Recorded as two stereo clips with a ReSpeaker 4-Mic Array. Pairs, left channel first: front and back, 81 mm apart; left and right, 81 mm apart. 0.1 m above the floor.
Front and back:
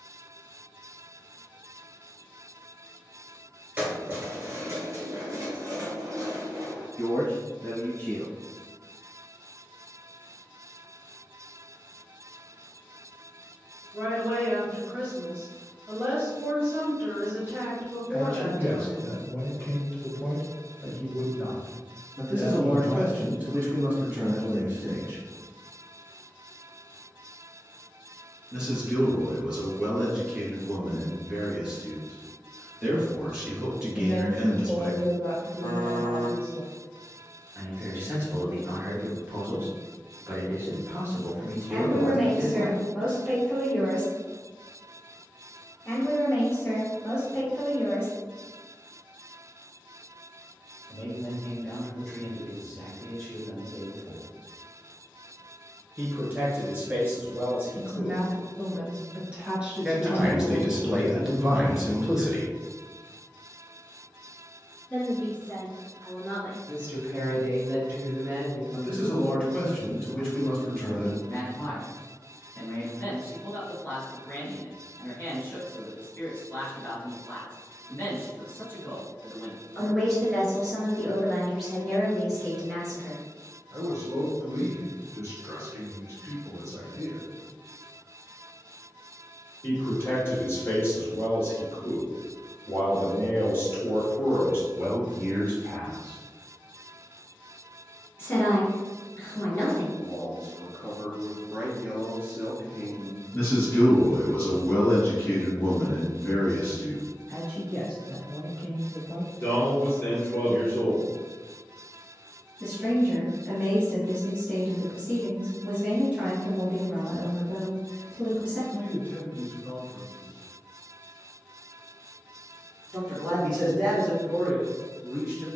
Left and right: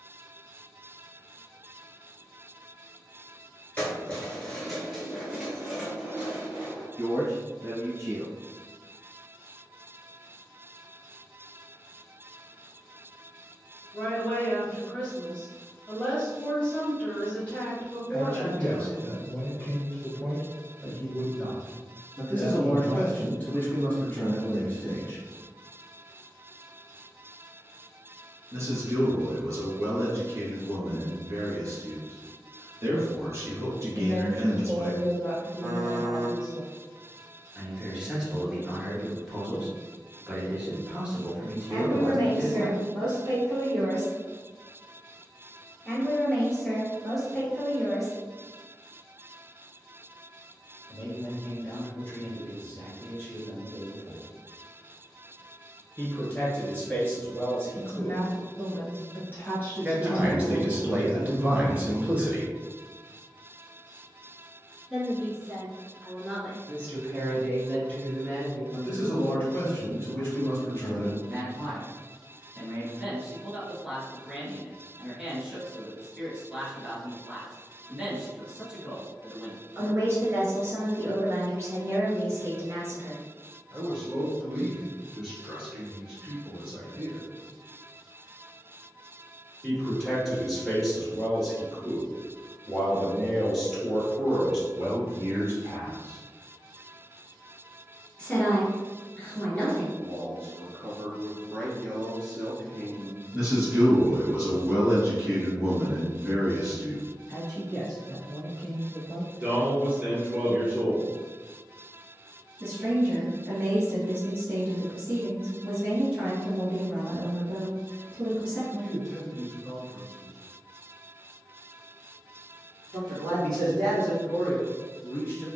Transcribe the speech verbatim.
George W. Chill. Right away after Christmas, unless Fort Sumter is attacked before Answered that yes, time. that when it came to the point that he would not. But this is a large question to which we must return at a later stage. Missus Gilroy was a well-educated woman and very astute. Therefore, she hoped to gain her enemies by... I am very sensible of the honor of your proposals, but it is impossible for me to do And we otherwise remain, at this sir, time. most faithfully yours. And we remain, sir, most faithfully yours. The lady then came down from the tree and did exactly as she had done the day before. He protected his face as well as he could. At times, they display a divine simplicity. Then the beast said, I will not let you. Mister Paraday led to humanity. But this is a large question to which we must return at... Mad fire. And rain. Then she pulled out the flask with brandy in it, and her hand shook so that the spirit splashed about in the flask. And then she took such a go for the wind. On the way to the vessel, some of the overlanders had narrowly escaped a massacre. I was loath to leave, distrusting these people as I did. He protected his face as well as he could, while the nails tore furrows. Twelve years passed. Said I, why nothing? The walls were covered with bright yellow silk hanging. Missus Gilroy was a well-educated woman and very astute. Had she guessed that when it came to the point? Donald was then twelve years old. The stranger, amazed at this new stage of the proceedings, was vainly trying to hold the umbrella over her boat, till it was set. Why attend these conferences? Doctor Gladney says Dad is at Gloria. Reached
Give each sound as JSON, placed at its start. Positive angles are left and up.
{"t": 3.8, "sound": "keys jangling", "azimuth_deg": 135, "distance_m": 1.1}
{"t": 7.0, "sound": "a man speaking", "azimuth_deg": -60, "distance_m": 1.7}
{"t": 13.9, "sound": "a woman speaking", "azimuth_deg": 165, "distance_m": 1.8}
{"t": 18.1, "sound": "a man speaking", "azimuth_deg": 55, "distance_m": 1.4}
{"t": 22.2, "sound": "a man speaking", "azimuth_deg": 135, "distance_m": 1.8}
{"t": 28.5, "sound": "a man speaking", "azimuth_deg": -110, "distance_m": 1.5}
{"t": 34.0, "sound": "a woman speaking", "azimuth_deg": -15, "distance_m": 1.3}
{"t": 35.6, "sound": "typing on a keyboard", "azimuth_deg": 10, "distance_m": 1.1}
{"t": 37.5, "sound": "a man speaking", "azimuth_deg": -160, "distance_m": 1.4}
{"t": 41.7, "sound": "a woman speaking", "azimuth_deg": -105, "distance_m": 1.9}
{"t": 45.9, "sound": "a woman speaking", "azimuth_deg": 0, "distance_m": 1.8}
{"t": 50.9, "sound": "a man speaking", "azimuth_deg": 80, "distance_m": 1.8}
{"t": 56.0, "sound": "a man speaking", "azimuth_deg": 135, "distance_m": 1.3}
{"t": 57.8, "sound": "a woman speaking", "azimuth_deg": 115, "distance_m": 1.4}
{"t": 59.8, "sound": "a man speaking", "azimuth_deg": -115, "distance_m": 1.2}
{"t": 64.9, "sound": "a woman speaking", "azimuth_deg": -10, "distance_m": 1.6}
{"t": 66.7, "sound": "a woman speaking", "azimuth_deg": -140, "distance_m": 1.9}
{"t": 68.7, "sound": "a man speaking", "azimuth_deg": 65, "distance_m": 1.9}
{"t": 71.2, "sound": "a man speaking", "azimuth_deg": -30, "distance_m": 1.3}
{"t": 73.0, "sound": "a man speaking", "azimuth_deg": -20, "distance_m": 1.3}
{"t": 79.8, "sound": "a woman speaking", "azimuth_deg": -95, "distance_m": 1.6}
{"t": 83.7, "sound": "a man speaking", "azimuth_deg": -170, "distance_m": 1.4}
{"t": 89.6, "sound": "a man speaking", "azimuth_deg": 0, "distance_m": 1.8}
{"t": 94.8, "sound": "a man speaking", "azimuth_deg": -115, "distance_m": 1.9}
{"t": 98.2, "sound": "a woman speaking", "azimuth_deg": 30, "distance_m": 1.6}
{"t": 100.0, "sound": "a man speaking", "azimuth_deg": 180, "distance_m": 1.3}
{"t": 103.3, "sound": "a man speaking", "azimuth_deg": -35, "distance_m": 1.3}
{"t": 107.3, "sound": "a man speaking", "azimuth_deg": -135, "distance_m": 1.9}
{"t": 109.4, "sound": "a man speaking", "azimuth_deg": -35, "distance_m": 1.4}
{"t": 112.6, "sound": "a woman speaking", "azimuth_deg": -130, "distance_m": 1.4}
{"t": 118.7, "sound": "a man speaking", "azimuth_deg": 10, "distance_m": 1.3}
{"t": 122.9, "sound": "a man speaking", "azimuth_deg": -120, "distance_m": 1.9}
{"t": 124.2, "sound": "a man speaking", "azimuth_deg": 120, "distance_m": 1.5}